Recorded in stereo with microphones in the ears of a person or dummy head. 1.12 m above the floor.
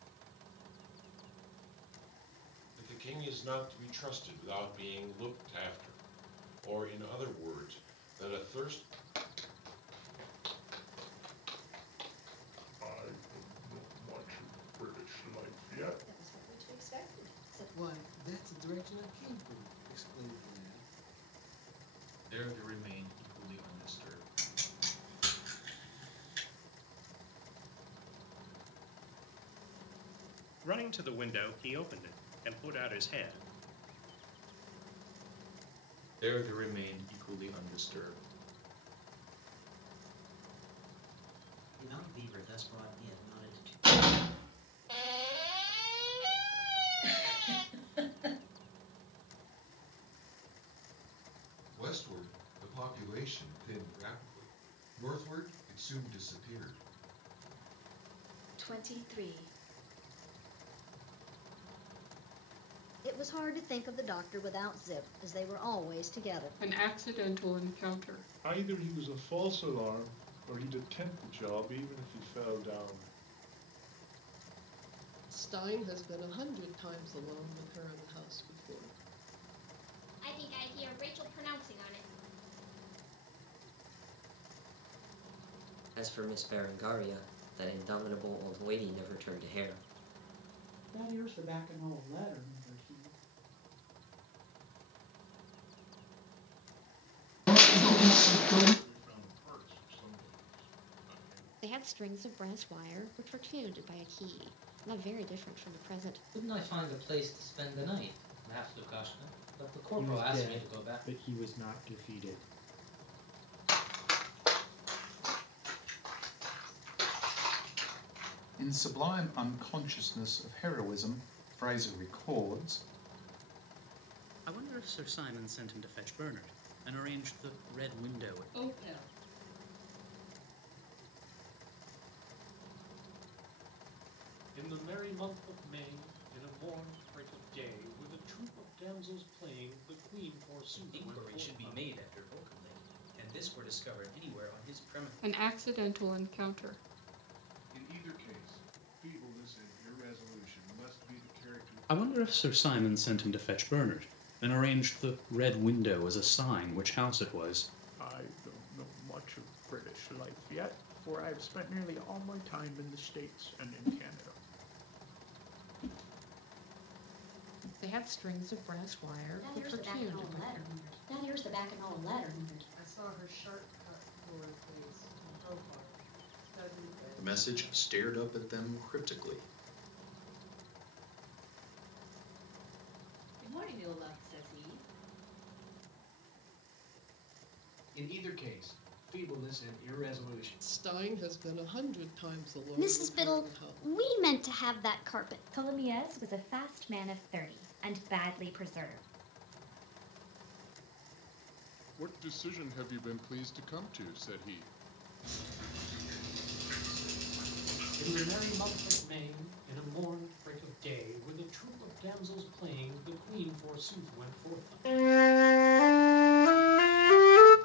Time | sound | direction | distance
2.8 | a man speaking | 35° right (ahead or behind) | 4 m
8.9 | footsteps | 45° right (ahead or behind) | 2 m
12.8 | a man speaking | 50° right (ahead or behind) | 3.5 m
16.1 | a woman speaking | 35° right (ahead or behind) | 3.5 m
17.7 | a man speaking | 75° left (ahead or behind) | 1.3 m
22.3 | a man speaking | 75° right (ahead or behind) | 3 m
24.4 | a pop | 70° right (ahead or behind) | 5.5 m
30.6 | a man speaking | 40° left (ahead or behind) | 1.0 m
36.2 | a man speaking | 70° right (ahead or behind) | 2.0 m
41.8 | a man speaking | 75° right (ahead or behind) | 3.5 m
43.8 | a door slam | 25° right (ahead or behind) | 1.0 m
47.0 | a giggle | 10° right (ahead or behind) | 3 m
51.8 | a man speaking | 35° right (ahead or behind) | 4.5 m
58.6 | a woman speaking | 60° right (ahead or behind) | 1.7 m
63.0 | a woman speaking | 15° left (ahead or behind) | 0.6 m
66.6 | a woman speaking | 65° left (ahead or behind) | 1.2 m
68.4 | a man speaking | 40° right (ahead or behind) | 1.1 m
75.3 | a woman speaking | 25° right (ahead or behind) | 1.0 m
80.2 | a woman speaking | 35° left (ahead or behind) | 1.6 m
86.0 | a man speaking | 90° right | 0.9 m
90.9 | a woman speaking | 40° right (ahead or behind) | 1.4 m
97.5 | a chime | 5° left (ahead or behind) | 0.8 m
98.8 | a man speaking | 30° right (ahead or behind) | 6 m
101.6 | a woman speaking | 35° right (ahead or behind) | 0.5 m
106.3 | a man speaking | 55° right (ahead or behind) | 3 m
110.0 | a man speaking | 30° left (ahead or behind) | 0.7 m
113.7 | running footsteps | 20° left (ahead or behind) | 1.3 m
118.6 | a man speaking | 15° left (ahead or behind) | 1.2 m
124.5 | a man speaking | 55° right (ahead or behind) | 0.6 m
128.5 | a woman speaking | 50° right (ahead or behind) | 2.5 m
134.5 | a man speaking | 35° right (ahead or behind) | 5.5 m
140.8 | a man speaking | 50° right (ahead or behind) | 2.5 m
145.2 | a woman speaking | 80° right | 0.7 m
147.7 | a man speaking | 55° right (ahead or behind) | 4 m
151.9 | a man speaking | 40° left (ahead or behind) | 0.6 m
158.0 | a man speaking | 15° left (ahead or behind) | 0.5 m
163.8 | a whoosh | 35° left (ahead or behind) | 0.6 m
167.8 | a woman speaking | 70° left (ahead or behind) | 0.9 m
169.4 | a woman speaking | 65° right (ahead or behind) | 6 m
171.1 | a woman speaking | 25° left (ahead or behind) | 2 m
172.8 | a woman speaking | 70° right (ahead or behind) | 5 m
177.2 | a man speaking | 55° left (ahead or behind) | 1.9 m
183.4 | a woman speaking | 50° right (ahead or behind) | 6 m
187.9 | a man speaking | 25° left (ahead or behind) | 2.5 m
190.6 | a woman speaking | 40° right (ahead or behind) | 0.8 m
192.8 | a woman speaking | 20° left (ahead or behind) | 0.5 m
195.5 | a woman speaking | 45° right (ahead or behind) | 1.0 m
202.0 | a man speaking | 25° left (ahead or behind) | 0.6 m
205.2 | dripping | 45° right (ahead or behind) | 5 m
208.0 | a man speaking | 60° right (ahead or behind) | 5 m
214.8 | a flute | 40° left (ahead or behind) | 0.5 m